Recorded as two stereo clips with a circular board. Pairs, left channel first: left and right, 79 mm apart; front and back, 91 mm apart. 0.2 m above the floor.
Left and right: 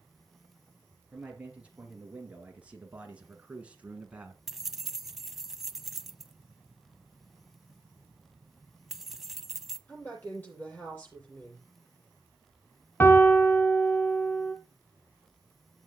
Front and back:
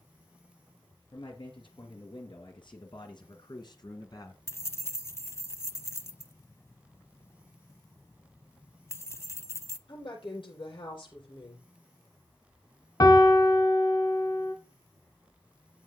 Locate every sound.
1.1 s a man speaking: 20° right, 4 m
4.5 s keys jangling: 10° right, 0.8 m
9.9 s a woman speaking: 25° left, 8 m
13.0 s a piano: 35° left, 1.6 m